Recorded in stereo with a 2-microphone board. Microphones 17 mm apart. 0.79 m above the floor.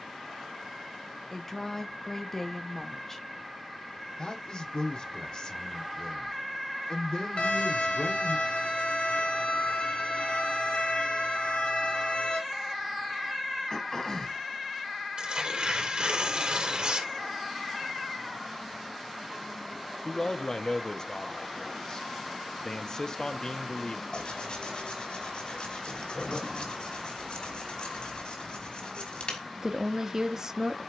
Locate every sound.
1.3 s a woman speaking: 15° left (ahead or behind), 0.7 m
4.2 s a man speaking: 45° left (ahead or behind), 1.5 m
7.4 s a violin: 65° left (ahead or behind), 2.5 m
13.7 s throat clearing: 25° left (ahead or behind), 0.8 m
15.2 s tearing paper: 55° right (ahead or behind), 3 m
20.1 s a man speaking: 35° left (ahead or behind), 0.9 m
24.1 s tearing paper: 70° left (ahead or behind), 2.5 m
29.6 s a woman speaking: 25° right (ahead or behind), 0.7 m